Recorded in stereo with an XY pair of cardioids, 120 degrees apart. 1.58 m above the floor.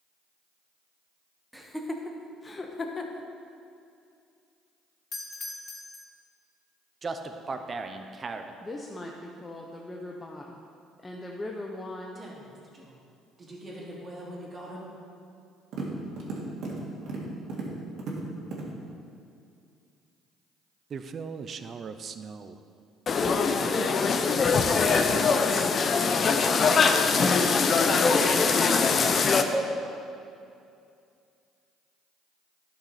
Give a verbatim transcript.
Just a barbarian carrot. This might be called the river bottom, and the river wine. Tell me, Mister Joel, did you give it him well when you got home? There fell a shower of snow.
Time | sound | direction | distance
1.5 | laughter | straight ahead | 1.2 m
5.1 | a doorbell | 35° left | 1.1 m
7.0 | a man speaking | 30° right | 0.8 m
8.6 | a woman speaking | 20° left | 0.7 m
12.2 | a woman speaking | 30° right | 2.5 m
15.7 | tapping | 65° right | 2 m
20.9 | a man speaking | 40° right | 0.5 m
23.1 | frying | 40° left | 0.5 m
29.5 | a cowbell | 20° right | 2.5 m